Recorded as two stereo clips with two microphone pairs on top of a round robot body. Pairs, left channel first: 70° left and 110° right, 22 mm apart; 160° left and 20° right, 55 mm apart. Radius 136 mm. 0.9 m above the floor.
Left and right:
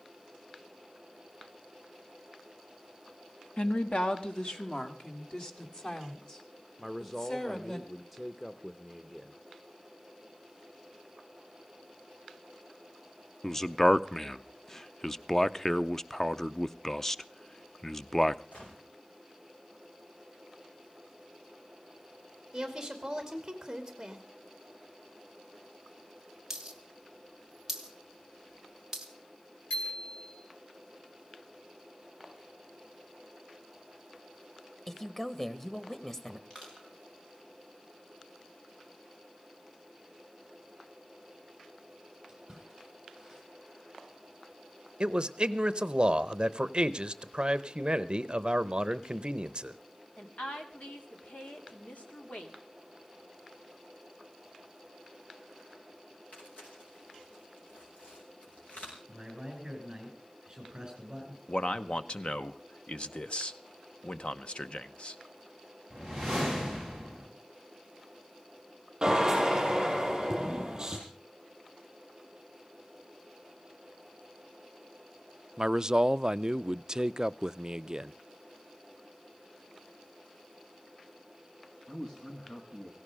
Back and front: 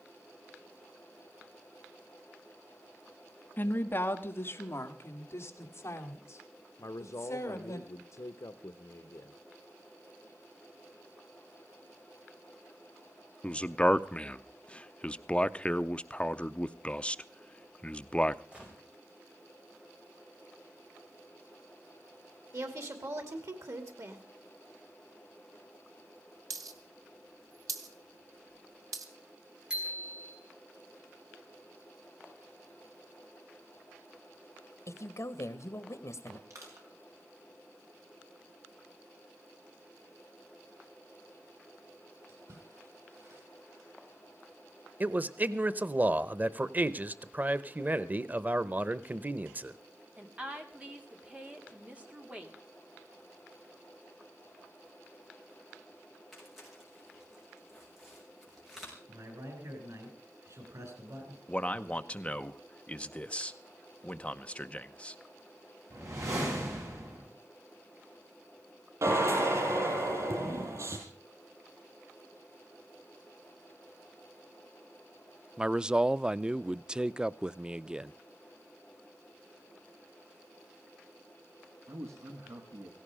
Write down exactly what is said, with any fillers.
Henry bowed to this remark in distant silence. My resolve Sarah I then would take up with me again. He was a dark man. His black hair was powdered with dust, and his black... The official bulletin concludes with... If you go there, you will witness them. It was ignorance of law that for ages deprived humanity of our modern conveniences. And I please to pay it to Mister Waite. When I arrive here at night, I shall press the button. What I want to know is this, went on Mister Jenks. My resolve, I knew, would take up with me again. I was unhappy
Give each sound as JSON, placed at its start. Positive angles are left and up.
{"t": 3.6, "sound": "a woman speaking", "azimuth_deg": 105, "distance_m": 1.4}
{"t": 6.8, "sound": "a man speaking", "azimuth_deg": 155, "distance_m": 0.9}
{"t": 13.4, "sound": "a man speaking", "azimuth_deg": 140, "distance_m": 0.8}
{"t": 18.5, "sound": "a gunshot", "azimuth_deg": 50, "distance_m": 5.5}
{"t": 22.5, "sound": "a woman speaking", "azimuth_deg": -35, "distance_m": 3.0}
{"t": 26.5, "sound": "a dropped coin", "azimuth_deg": -25, "distance_m": 1.1}
{"t": 29.7, "sound": "a bicycle bell", "azimuth_deg": 55, "distance_m": 5.0}
{"t": 34.9, "sound": "a woman speaking", "azimuth_deg": 145, "distance_m": 1.7}
{"t": 36.5, "sound": "crushing", "azimuth_deg": 10, "distance_m": 5.0}
{"t": 42.3, "sound": "a splash", "azimuth_deg": -25, "distance_m": 8.5}
{"t": 45.0, "sound": "a man speaking", "azimuth_deg": -75, "distance_m": 0.9}
{"t": 50.2, "sound": "a woman speaking", "azimuth_deg": 45, "distance_m": 2.5}
{"t": 56.3, "sound": "tearing paper", "azimuth_deg": 70, "distance_m": 7.0}
{"t": 59.1, "sound": "a man speaking", "azimuth_deg": -45, "distance_m": 6.5}
{"t": 61.5, "sound": "a man speaking", "azimuth_deg": 100, "distance_m": 1.2}
{"t": 65.9, "sound": "a whoosh", "azimuth_deg": 5, "distance_m": 7.5}
{"t": 69.0, "sound": "a drill", "azimuth_deg": -50, "distance_m": 7.0}
{"t": 75.6, "sound": "a man speaking", "azimuth_deg": -95, "distance_m": 0.5}
{"t": 81.9, "sound": "a man speaking", "azimuth_deg": 10, "distance_m": 1.9}